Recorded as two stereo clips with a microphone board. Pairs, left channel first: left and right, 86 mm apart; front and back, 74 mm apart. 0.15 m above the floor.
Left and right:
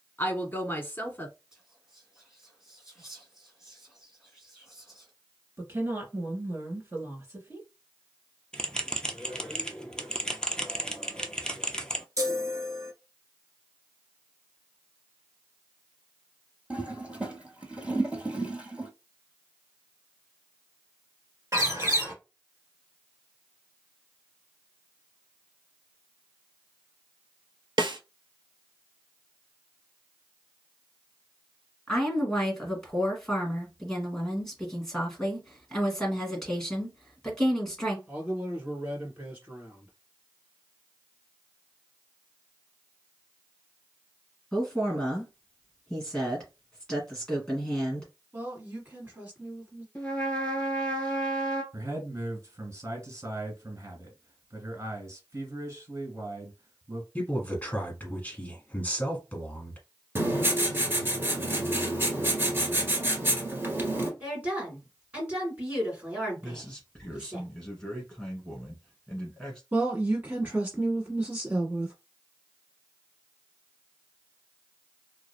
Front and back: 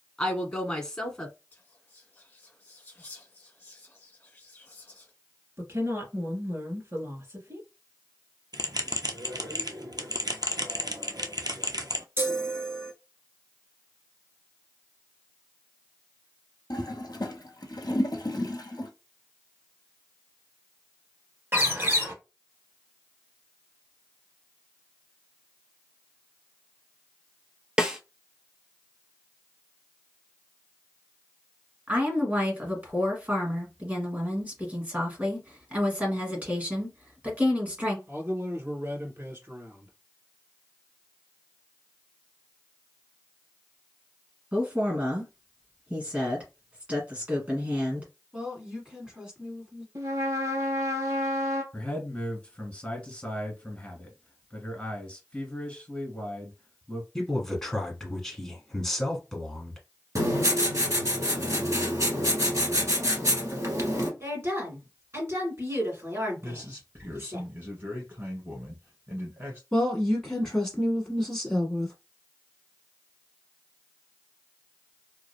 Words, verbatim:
I will go myself a... But cannot one learn philosophy? I am the wife of a poor farmer, began the woman, speaking softly and with some hesitation, but gaining strength. All the letters were read and passed around. Pro forma, he said, stethoscope in hand. Well, you can trust me with me. Her head moved from side to side from habit, but her eyes, feverishly wide, looked... People of the tribe to which he himself belonged. They're done, and done beautifully, aren't they? Missus Pearson is a very kind woman and an ex... Well, you can trust me with Missus Elworth.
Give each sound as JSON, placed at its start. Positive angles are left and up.
{"t": 0.2, "sound": "a woman speaking", "azimuth_deg": 65, "distance_m": 1.2}
{"t": 1.5, "sound": "whispering", "azimuth_deg": -10, "distance_m": 1.7}
{"t": 5.6, "sound": "a woman speaking", "azimuth_deg": -145, "distance_m": 1.8}
{"t": 8.5, "sound": "a bell", "azimuth_deg": 170, "distance_m": 0.6}
{"t": 12.2, "sound": "a chime", "azimuth_deg": -130, "distance_m": 0.8}
{"t": 16.7, "sound": "a toilet flushing", "azimuth_deg": -15, "distance_m": 0.8}
{"t": 21.5, "sound": "a bird", "azimuth_deg": -135, "distance_m": 1.4}
{"t": 27.8, "sound": "a snare drum", "azimuth_deg": -100, "distance_m": 0.6}
{"t": 31.9, "sound": "a woman speaking", "azimuth_deg": 165, "distance_m": 1.5}
{"t": 38.1, "sound": "a man speaking", "azimuth_deg": -150, "distance_m": 1.8}
{"t": 44.5, "sound": "a woman speaking", "azimuth_deg": 155, "distance_m": 1.5}
{"t": 48.3, "sound": "a woman speaking", "azimuth_deg": -120, "distance_m": 1.5}
{"t": 50.0, "sound": "a trumpet", "azimuth_deg": 160, "distance_m": 1.3}
{"t": 51.7, "sound": "a man speaking", "azimuth_deg": -65, "distance_m": 1.7}
{"t": 57.1, "sound": "a man speaking", "azimuth_deg": 75, "distance_m": 1.1}
{"t": 60.1, "sound": "writing", "azimuth_deg": -150, "distance_m": 2.0}
{"t": 64.2, "sound": "a woman speaking", "azimuth_deg": -155, "distance_m": 2.0}
{"t": 66.4, "sound": "a man speaking", "azimuth_deg": 165, "distance_m": 1.3}
{"t": 69.7, "sound": "a woman speaking", "azimuth_deg": -65, "distance_m": 1.1}